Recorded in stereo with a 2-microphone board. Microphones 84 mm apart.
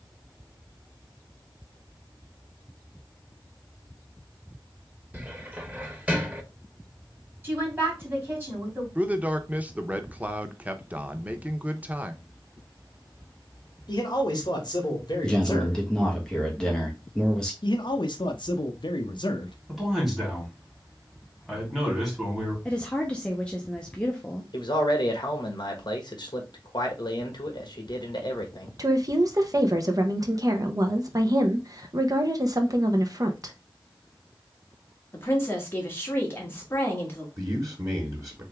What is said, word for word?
She went back to the kitchen with the... Through the darkness, the red cloud kept Don making good time. He had always thought Sybil very reserved. The gentleman did not appear at dinner, nor was he... He had always thought Sybil very reserved. The blind's down. I had noticed when we were... It is hard to say which is the most beautiful. She was already at home in my place, had slipped quietly into it as she did into everything. To refuse the favors of Remington Kara was, by him, regarded as something of an affront. The princess gave a shriek and sprang into the... The use made of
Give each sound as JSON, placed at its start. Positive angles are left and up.
{"t": 5.1, "sound": "a cupboard door", "side_deg": -20, "distance_m": 0.8}
{"t": 7.4, "sound": "a woman speaking", "side_deg": -25, "distance_m": 2.5}
{"t": 8.9, "sound": "a man speaking", "side_deg": -20, "distance_m": 0.7}
{"t": 13.9, "sound": "a man speaking", "side_deg": 55, "distance_m": 1.7}
{"t": 15.2, "sound": "a man speaking", "side_deg": 10, "distance_m": 1.2}
{"t": 17.6, "sound": "a man speaking", "side_deg": 70, "distance_m": 0.6}
{"t": 19.7, "sound": "a man speaking", "side_deg": 0, "distance_m": 3.0}
{"t": 22.6, "sound": "a woman speaking", "side_deg": 15, "distance_m": 0.8}
{"t": 24.5, "sound": "a man speaking", "side_deg": 60, "distance_m": 1.4}
{"t": 28.8, "sound": "a woman speaking", "side_deg": -45, "distance_m": 0.7}
{"t": 35.1, "sound": "a woman speaking", "side_deg": 25, "distance_m": 1.8}
{"t": 37.4, "sound": "a man speaking", "side_deg": -45, "distance_m": 1.2}